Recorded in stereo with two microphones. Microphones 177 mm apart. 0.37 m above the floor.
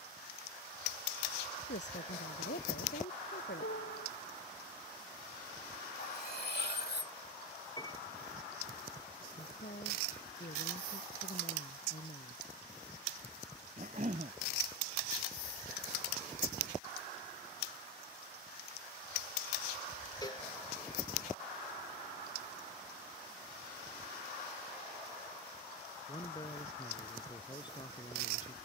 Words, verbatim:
This will get all the wafers and peppermint. Okay, you're going to take to the morning. Amen. One boy is married with a host off the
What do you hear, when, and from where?
1.7 s a woman speaking: 85° left
3.6 s a piano: 85° left
6.0 s cutlery clinking: 70° left (ahead or behind)
7.8 s a piano: 20° left (ahead or behind)
9.4 s a woman speaking: 50° left (ahead or behind)
13.8 s a cough: 50° right (ahead or behind)
20.2 s a cowbell: 25° left (ahead or behind)
26.1 s a man speaking: 25° left (ahead or behind)